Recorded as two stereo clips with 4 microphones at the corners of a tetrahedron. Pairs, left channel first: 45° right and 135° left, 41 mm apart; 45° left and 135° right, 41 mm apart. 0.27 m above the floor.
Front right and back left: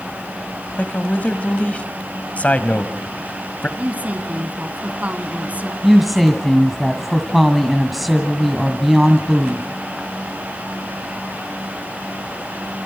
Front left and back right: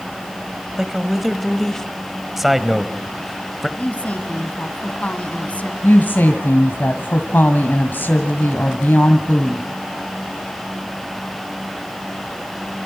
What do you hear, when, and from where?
0.8 s a woman speaking: 65° right, 1.5 m; by 1.9 s 20° right, 1.4 m
2.4 s a man speaking: 50° right, 1.6 m
3.8 s a woman speaking: 90° left, 2.5 m
5.8 s a woman speaking: 45° left, 2 m